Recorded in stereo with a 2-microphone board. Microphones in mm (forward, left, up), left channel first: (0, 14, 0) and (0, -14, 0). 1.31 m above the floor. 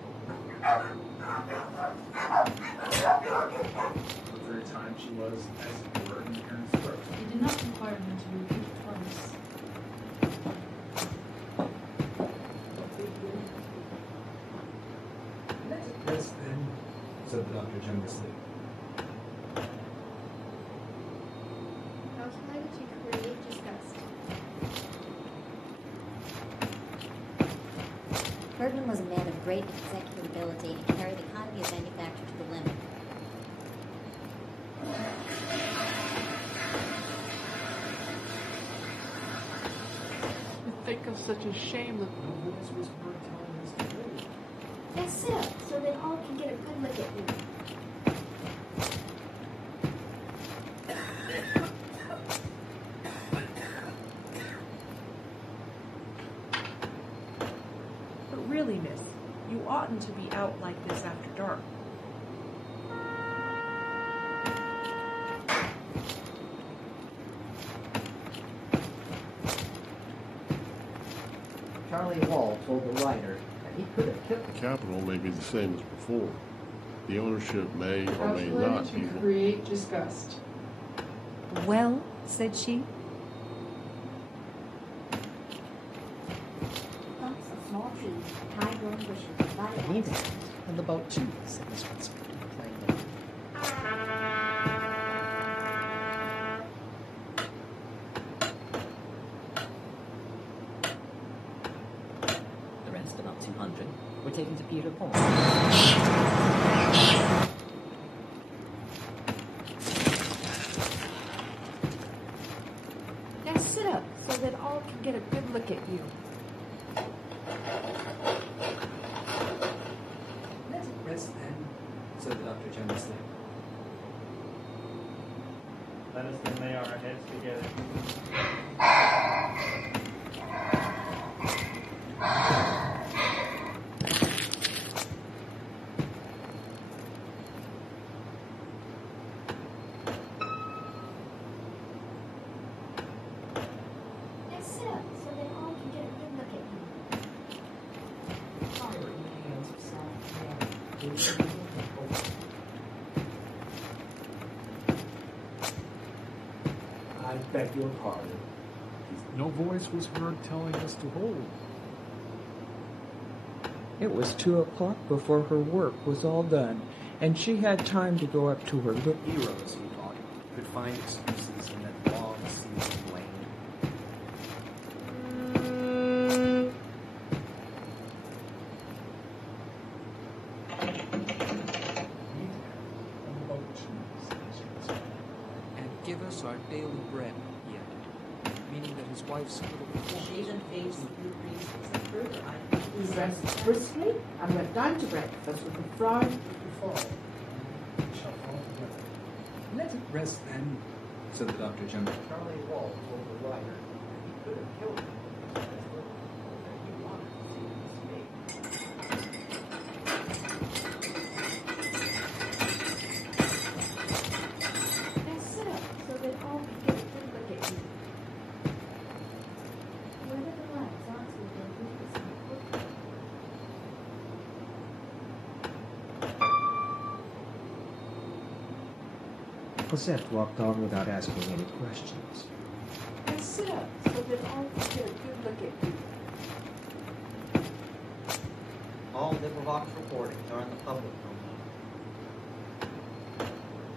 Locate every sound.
0.3 s a dog barking: 45° left (ahead or behind), 5.5 m; by 3.9 s 10° left (ahead or behind), 4 m
2.9 s tearing paper: 45° left (ahead or behind), 3.5 m
4.2 s a man speaking: 45° right (ahead or behind), 3 m
7.2 s a woman speaking: 20° left (ahead or behind), 5 m
10.4 s footsteps: 50° right (ahead or behind), 2.5 m; by 14.7 s 70° right (ahead or behind), 4 m
15.6 s a man speaking: 65° right (ahead or behind), 3.5 m
22.2 s a woman speaking: 15° right (ahead or behind), 2.5 m
28.6 s a woman speaking: 5° right (ahead or behind), 1.5 m
34.8 s a toilet flushing: 45° left (ahead or behind), 3.5 m
40.7 s a woman speaking: 55° right (ahead or behind), 0.8 m
42.2 s a man speaking: 35° right (ahead or behind), 4 m
45.0 s a woman speaking: 50° right (ahead or behind), 3 m
50.9 s a cough: 60° right (ahead or behind), 4 m
56.2 s a dropped coin: 5° left (ahead or behind), 6 m
58.3 s a woman speaking: 80° left, 1.1 m
62.9 s a trumpet: 15° right (ahead or behind), 2.5 m
65.5 s a clap: 40° left (ahead or behind), 5.5 m
71.9 s a man speaking: 35° right (ahead or behind), 1.5 m
74.5 s a man speaking: 10° left (ahead or behind), 0.6 m
78.2 s a woman speaking: 40° right (ahead or behind), 6 m
81.5 s a woman speaking: 35° right (ahead or behind), 0.6 m
87.2 s a woman speaking: 65° right (ahead or behind), 1.8 m
89.8 s a man speaking: 35° left (ahead or behind), 0.8 m
93.5 s a trumpet: 40° left (ahead or behind), 6 m
97.4 s a clunk: 45° left (ahead or behind), 3 m
102.9 s a man speaking: 55° left (ahead or behind), 1.0 m
105.1 s a bird: 5° left (ahead or behind), 0.7 m
109.8 s crumpling: 15° right (ahead or behind), 0.9 m
113.5 s a woman speaking: 75° right (ahead or behind), 0.9 m
116.9 s dishes clattering: 60° left (ahead or behind), 3 m
120.7 s a man speaking: 15° left (ahead or behind), 4 m
126.1 s a man speaking: 55° right (ahead or behind), 2 m
127.8 s breathing: 70° right (ahead or behind), 3 m
134.0 s crumpling: 55° left (ahead or behind), 0.5 m
140.4 s a piano: 20° right (ahead or behind), 1.2 m
144.5 s a woman speaking: 5° right (ahead or behind), 5.5 m
148.8 s a woman speaking: 35° left (ahead or behind), 6 m
151.2 s a sneeze: 80° right, 2 m
157.2 s a man speaking: 10° right (ahead or behind), 2.0 m
159.3 s a man speaking: 55° left (ahead or behind), 0.5 m
164.0 s a woman speaking: 50° right (ahead or behind), 0.5 m
169.2 s a man speaking: 60° right (ahead or behind), 1.2 m
175.0 s a violin: 15° right (ahead or behind), 2.5 m
180.7 s typing on a keyboard: 40° left (ahead or behind), 1.3 m
182.2 s a man speaking: 25° left (ahead or behind), 6.5 m
185.8 s a woman speaking: 10° right (ahead or behind), 0.7 m
190.1 s a woman speaking: 5° right (ahead or behind), 5 m
193.0 s a woman speaking: 55° right (ahead or behind), 2.5 m
196.4 s a man speaking: 25° right (ahead or behind), 4 m
199.7 s a man speaking: 50° left (ahead or behind), 1.4 m
202.2 s a man speaking: 85° right, 4.5 m
208.5 s cutlery clinking: 45° right (ahead or behind), 3 m
215.2 s a woman speaking: 50° right (ahead or behind), 1.4 m
220.2 s a woman speaking: 50° right (ahead or behind), 3 m
226.4 s a piano: 55° right (ahead or behind), 5 m
229.9 s a man speaking: 20° left (ahead or behind), 0.6 m
233.2 s a woman speaking: 10° right (ahead or behind), 4.5 m
239.1 s a man speaking: 10° left (ahead or behind), 1.6 m